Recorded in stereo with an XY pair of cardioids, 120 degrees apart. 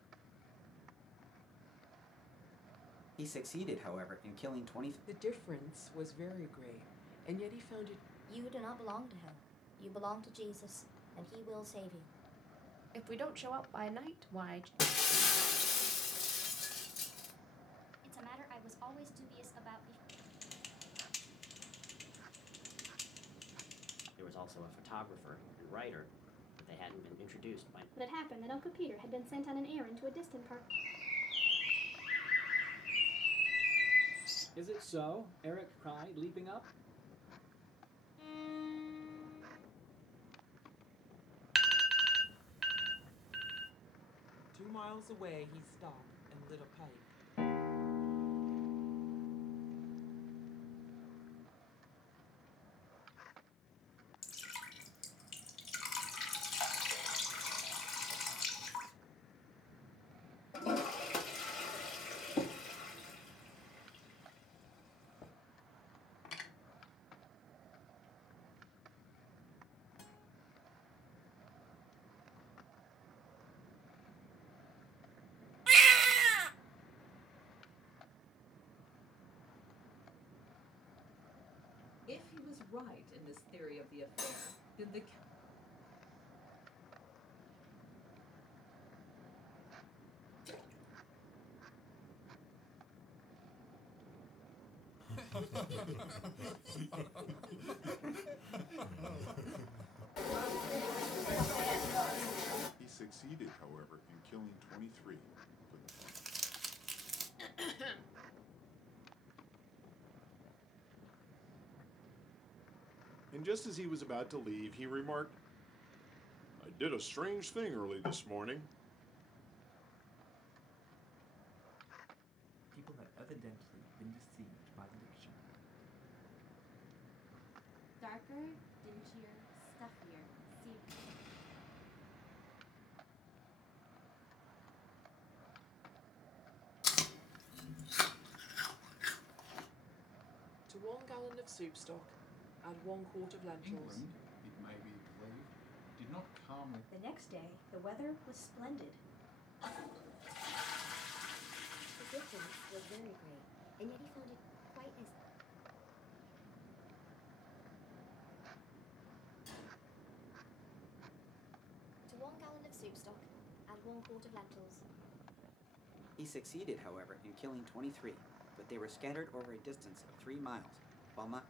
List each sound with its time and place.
3.2 s a man speaking: 15° left, 0.8 m
5.1 s a woman speaking: 30° left, 0.7 m
8.3 s a woman speaking: straight ahead, 0.7 m
12.9 s a woman speaking: 35° right, 0.7 m
14.8 s breaking glass: 65° left, 0.9 m
18.0 s a woman speaking: 40° right, 0.8 m
20.1 s typing on a keyboard: 20° left, 0.5 m
24.2 s a man speaking: 65° left, 0.8 m
28.0 s a woman speaking: straight ahead, 0.7 m
30.7 s a bird: 60° left, 1.3 m
34.6 s a man speaking: 10° right, 0.5 m
38.2 s a violin: 40° left, 0.5 m
41.5 s an alarm: 15° right, 0.8 m
44.5 s a woman speaking: 50° left, 0.7 m
47.4 s a guitar: 65° left, 1.5 m
54.2 s dripping: 65° left, 1.5 m
60.5 s a toilet flushing: 60° left, 1.1 m
66.2 s cutlery clinking: 65° left, 0.8 m
70.0 s a guitar: 70° left, 1.5 m
75.7 s a baby crying: 45° right, 0.6 m
82.1 s a woman speaking: 65° left, 1.5 m
84.2 s cutlery clinking: 65° left, 1.1 m
90.5 s a splash: 45° left, 1.0 m
95.0 s laughter: 10° left, 0.7 m
100.2 s frying: 60° left, 0.9 m
102.8 s a man speaking: 60° left, 0.7 m
105.9 s crumpling: 20° right, 0.7 m
107.4 s throat clearing: 35° left, 0.5 m
113.3 s a man speaking: 10° right, 0.5 m
118.0 s knocking: 55° left, 1.0 m
122.7 s a man speaking: 30° right, 0.9 m
128.0 s a woman speaking: 55° left, 1.2 m
130.9 s an explosion: 60° left, 1.1 m
136.8 s chewing: 60° left, 0.7 m
140.7 s a woman speaking: 15° right, 0.7 m
143.6 s a man speaking: 65° left, 1.5 m
146.9 s a woman speaking: 65° left, 1.2 m
149.6 s a toilet flushing: 65° left, 0.6 m
152.0 s a woman speaking: 55° left, 0.9 m
159.5 s a gunshot: 60° left, 1.2 m
162.1 s a woman speaking: 50° left, 0.9 m
166.2 s a man speaking: 5° left, 0.5 m